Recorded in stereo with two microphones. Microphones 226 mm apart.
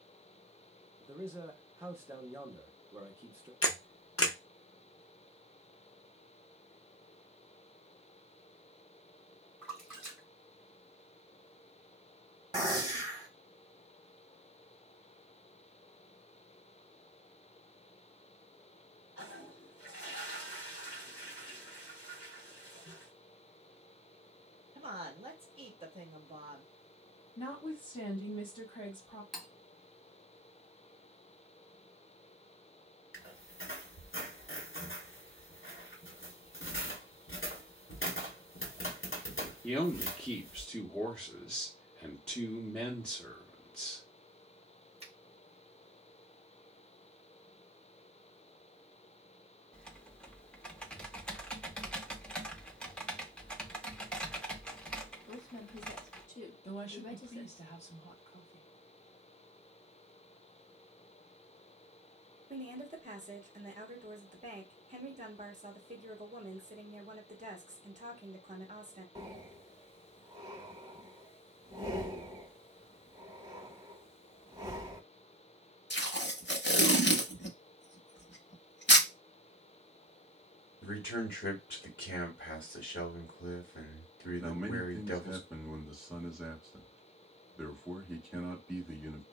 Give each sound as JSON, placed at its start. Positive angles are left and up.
{"t": 1.0, "sound": "a man speaking", "side_deg": -10, "distance_m": 0.7}
{"t": 3.6, "sound": "a camera shutter", "side_deg": 75, "distance_m": 0.5}
{"t": 9.6, "sound": "a splash", "side_deg": 0, "distance_m": 1.5}
{"t": 12.5, "sound": "a gunshot", "side_deg": -20, "distance_m": 0.8}
{"t": 19.2, "sound": "a toilet flushing", "side_deg": 80, "distance_m": 1.0}
{"t": 24.8, "sound": "a woman speaking", "side_deg": -25, "distance_m": 0.9}
{"t": 27.4, "sound": "a woman speaking", "side_deg": 20, "distance_m": 1.1}
{"t": 29.3, "sound": "cutlery clinking", "side_deg": 0, "distance_m": 0.6}
{"t": 33.1, "sound": "a squeak", "side_deg": 65, "distance_m": 1.2}
{"t": 39.6, "sound": "a man speaking", "side_deg": 5, "distance_m": 0.7}
{"t": 45.0, "sound": "a finger snap", "side_deg": -30, "distance_m": 0.8}
{"t": 49.7, "sound": "typing on a keyboard", "side_deg": 5, "distance_m": 0.5}
{"t": 55.3, "sound": "a woman speaking", "side_deg": 35, "distance_m": 1.0}
{"t": 56.6, "sound": "a woman speaking", "side_deg": 30, "distance_m": 1.1}
{"t": 62.5, "sound": "a woman speaking", "side_deg": -35, "distance_m": 0.9}
{"t": 69.2, "sound": "breathing", "side_deg": -15, "distance_m": 0.7}
{"t": 75.9, "sound": "tape being pulled", "side_deg": 55, "distance_m": 0.7}
{"t": 80.8, "sound": "a man speaking", "side_deg": 45, "distance_m": 1.1}
{"t": 84.4, "sound": "a man speaking", "side_deg": 0, "distance_m": 1.0}